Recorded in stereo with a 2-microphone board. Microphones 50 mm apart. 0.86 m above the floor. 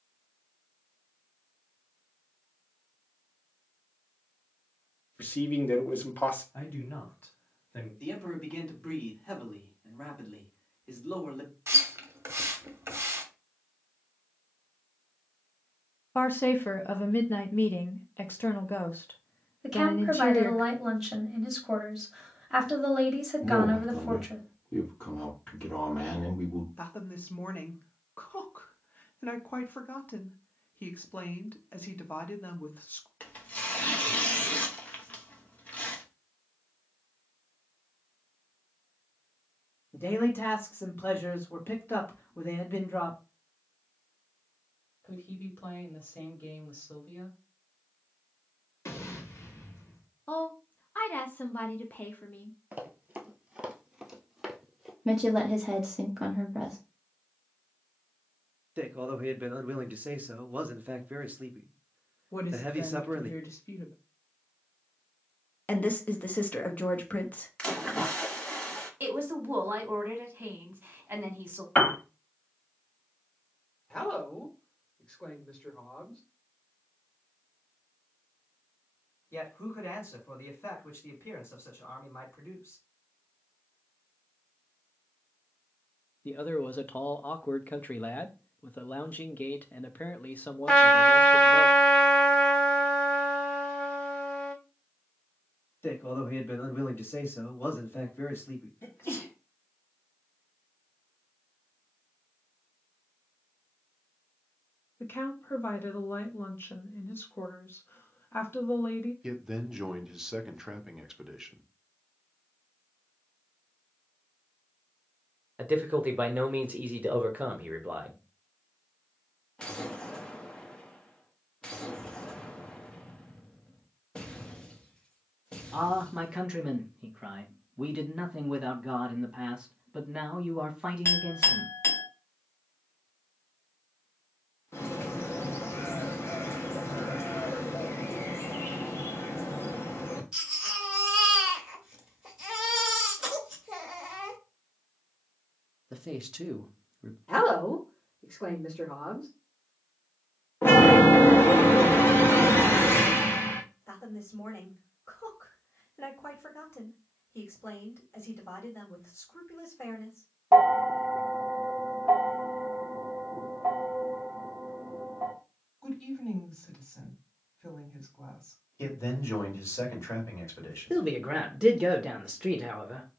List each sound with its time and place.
5.2 s a man speaking: 35° left (ahead or behind), 0.8 m
6.5 s a man speaking: 45° left (ahead or behind), 1.6 m
8.0 s a man speaking: 20° left (ahead or behind), 1.7 m
11.7 s a splash: 60° right (ahead or behind), 0.8 m
16.1 s a woman speaking: 45° left (ahead or behind), 0.6 m
19.6 s a woman speaking: 5° right (ahead or behind), 1.6 m
23.4 s a man speaking: 25° left (ahead or behind), 1.5 m
26.8 s a woman speaking: 35° left (ahead or behind), 0.7 m
33.2 s tearing paper: 35° left (ahead or behind), 0.8 m
39.9 s a man speaking: 45° left (ahead or behind), 1.2 m
45.0 s a woman speaking: 40° left (ahead or behind), 1.5 m
48.9 s an explosion: 70° left (ahead or behind), 1.3 m
50.3 s a woman speaking: 35° left (ahead or behind), 0.6 m
52.7 s running footsteps: 35° right (ahead or behind), 0.9 m; by 55.0 s centre (ahead or behind), 1.4 m
55.0 s a woman speaking: 10° right (ahead or behind), 0.7 m
58.8 s a man speaking: 30° right (ahead or behind), 0.6 m
62.3 s a woman speaking: 70° left (ahead or behind), 0.9 m
65.7 s a woman speaking: 35° left (ahead or behind), 0.7 m
67.6 s a splash: 20° left (ahead or behind), 1.3 m
69.0 s a woman speaking: 45° right (ahead or behind), 1.4 m
71.8 s a piano: 30° left (ahead or behind), 1.0 m
73.9 s a woman speaking: 15° left (ahead or behind), 1.2 m
79.3 s a man speaking: 60° left (ahead or behind), 1.9 m
86.2 s a man speaking: 35° left (ahead or behind), 0.5 m
90.7 s a trumpet: 20° left (ahead or behind), 0.9 m
95.8 s a man speaking: 50° left (ahead or behind), 1.6 m
98.8 s a sneeze: 60° left (ahead or behind), 1.7 m
105.0 s a woman speaking: 50° left (ahead or behind), 0.9 m
109.2 s a man speaking: 10° right (ahead or behind), 0.6 m
115.6 s a man speaking: 35° right (ahead or behind), 0.7 m
119.6 s an explosion: 20° left (ahead or behind), 0.6 m
125.7 s a man speaking: 20° right (ahead or behind), 1.0 m
131.1 s a clink: 60° left (ahead or behind), 0.8 m
134.7 s a bird: 55° left (ahead or behind), 0.9 m
140.3 s a baby crying: 15° right (ahead or behind), 1.4 m
145.9 s a man speaking: 15° right (ahead or behind), 0.6 m
147.3 s a woman speaking: 15° left (ahead or behind), 1.4 m
150.6 s a chime: 50° left (ahead or behind), 0.9 m
153.9 s a woman speaking: 60° left (ahead or behind), 1.7 m
160.5 s a bell: 25° right (ahead or behind), 0.8 m
165.8 s a woman speaking: 20° left (ahead or behind), 2.0 m
168.8 s a man speaking: 70° left (ahead or behind), 1.7 m
170.9 s a man speaking: 10° right (ahead or behind), 0.6 m